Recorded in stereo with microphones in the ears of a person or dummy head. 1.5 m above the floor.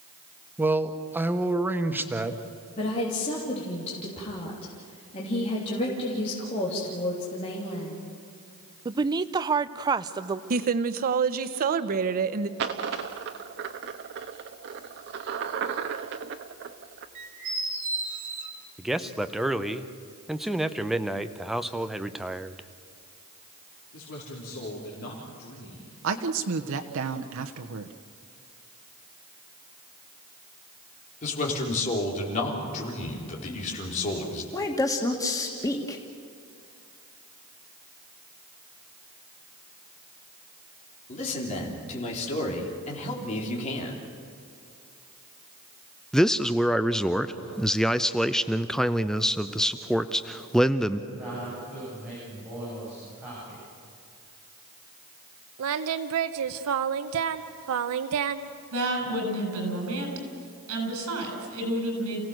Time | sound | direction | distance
0.6 | a man speaking | 10° right (ahead or behind) | 1.2 m
2.8 | a woman speaking | 35° left (ahead or behind) | 3.5 m
8.8 | a woman speaking | 20° right (ahead or behind) | 0.8 m
10.5 | a woman speaking | 45° right (ahead or behind) | 1.0 m
12.6 | a dropped coin | 40° right (ahead or behind) | 1.0 m
17.1 | a squeak | 40° right (ahead or behind) | 1.7 m
18.8 | a man speaking | centre (ahead or behind) | 0.9 m
23.9 | a man speaking | 60° left (ahead or behind) | 4.5 m
26.0 | a woman speaking | 75° right (ahead or behind) | 1.1 m
31.2 | a man speaking | 40° left (ahead or behind) | 4.5 m
34.5 | a woman speaking | 20° left (ahead or behind) | 1.6 m
41.1 | a man speaking | 35° left (ahead or behind) | 4 m
46.1 | a man speaking | 5° left (ahead or behind) | 0.6 m
51.1 | a man speaking | 5° right (ahead or behind) | 10 m
55.6 | singing | 70° right (ahead or behind) | 1.1 m
58.7 | a woman speaking | 75° right (ahead or behind) | 7.5 m